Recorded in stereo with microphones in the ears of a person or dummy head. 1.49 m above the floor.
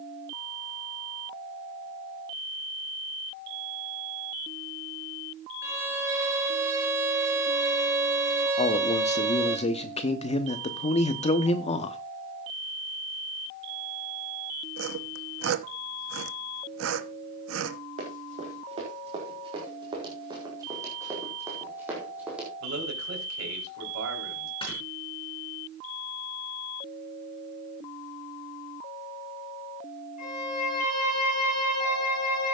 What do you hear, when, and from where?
5.6 s a violin: 20° right (ahead or behind), 1.2 m
8.6 s a man speaking: 30° left (ahead or behind), 1.0 m
14.8 s sawing: 85° right, 0.9 m
18.0 s running footsteps: 40° right (ahead or behind), 4.5 m; by 22.5 s 5° right (ahead or behind), 4.5 m
22.6 s a man speaking: 90° right, 3.5 m
24.6 s snoring: 30° left (ahead or behind), 5.5 m
30.2 s a violin: 45° left (ahead or behind), 9 m